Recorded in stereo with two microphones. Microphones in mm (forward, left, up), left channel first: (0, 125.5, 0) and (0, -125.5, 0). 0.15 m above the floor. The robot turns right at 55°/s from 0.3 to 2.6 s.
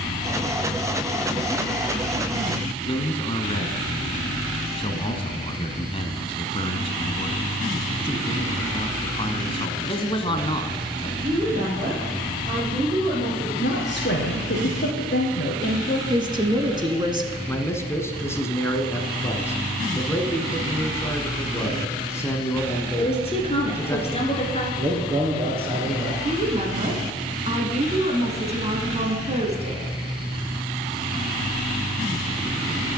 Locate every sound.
2.9 s a man speaking: 25° left (ahead or behind), 1.1 m
9.8 s a man speaking: 20° left (ahead or behind), 1.0 m
11.2 s a woman speaking: 30° right (ahead or behind), 3.5 m
13.6 s a woman speaking: 50° left (ahead or behind), 2 m
16.1 s a woman speaking: 20° right (ahead or behind), 1.1 m
17.5 s a man speaking: 10° left (ahead or behind), 1.1 m
23.0 s a woman speaking: 25° left (ahead or behind), 2 m
24.8 s a man speaking: 25° right (ahead or behind), 2.5 m
26.2 s a woman speaking: 25° right (ahead or behind), 1.8 m